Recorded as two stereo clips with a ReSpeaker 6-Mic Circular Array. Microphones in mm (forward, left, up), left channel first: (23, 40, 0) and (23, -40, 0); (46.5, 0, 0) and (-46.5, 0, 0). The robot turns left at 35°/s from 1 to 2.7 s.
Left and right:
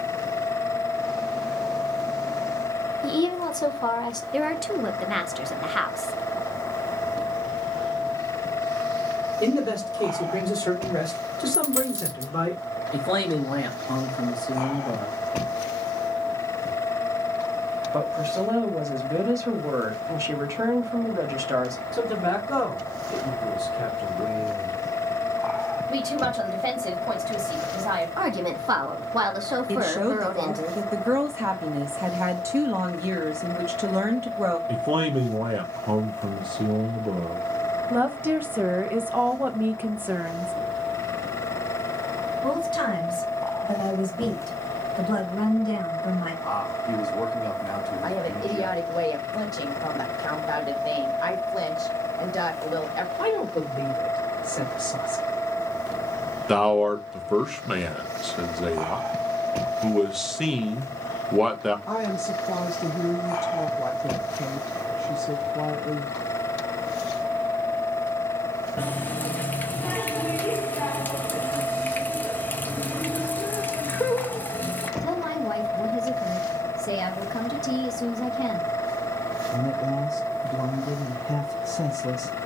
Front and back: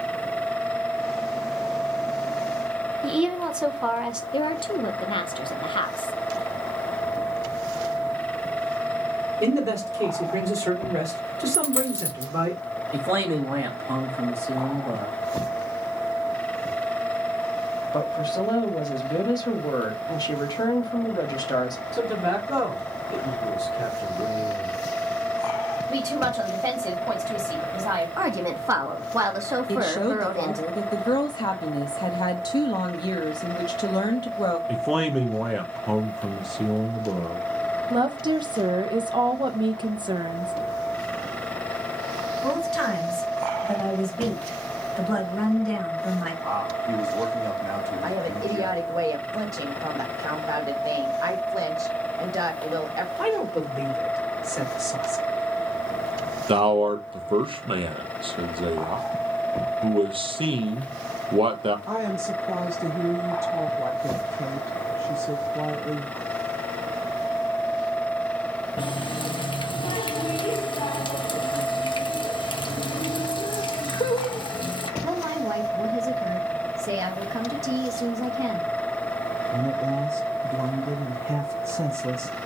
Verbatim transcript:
He even went so far as there are two of the masters in the house. In the best case, it brings a certain rest to some brain centers by a flaming lamp hung from the ceiling above. But Priscilla was as good as her word when she returned from the registrars. Some tobacco. Equals Captain Green. To be too much on the defensive points to a secret desired argument followed, while the chauffeur it showed the father that the girl's happiness had had two long years in which to learn to grow. A flaming lamp hung from the ceiling above. Love, dear sir, is all what me concerns. Both times that I was beat, the blood ran down from my... Ah, he was working up now to... I have an idiotic way of flinching from that confounded thing. I flinch and die a little every... I don't believe it, said the saucer. Thou art the first man, said Zadok, who has seen what thou... I am surprised to hear you talk like that, Kate, she said quietly. Tell my wife what has occurred. Say I will come to tea as soon as I can. And at last, blinded and half senseless,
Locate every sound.
3.0 s a woman speaking: 100° left, 0.9 m
4.3 s a woman speaking: straight ahead, 0.9 m
9.4 s a man speaking: 130° left, 2.5 m
11.5 s a dropped coin: 55° right, 1.0 m
12.9 s a man speaking: 120° left, 2.0 m
17.9 s a woman speaking: 45° right, 1.4 m
21.9 s a man speaking: 125° left, 2.5 m
25.9 s a woman speaking: 125° right, 1.7 m
28.2 s a woman speaking: 125° right, 1.1 m
29.7 s a woman speaking: 35° right, 1.0 m
34.7 s a man speaking: 95° right, 0.5 m
37.9 s a woman speaking: 150° right, 0.7 m
42.4 s a woman speaking: 85° left, 2.5 m
46.4 s a man speaking: 120° left, 1.9 m
48.0 s a woman speaking: 130° left, 1.3 m
53.2 s a woman speaking: 90° left, 2.5 m
56.5 s a man speaking: 175° right, 0.8 m
61.9 s a woman speaking: 130° left, 0.8 m
68.8 s a running tap: 25° left, 0.7 m
75.0 s a woman speaking: 125° left, 1.5 m
79.5 s a man speaking: 125° left, 0.6 m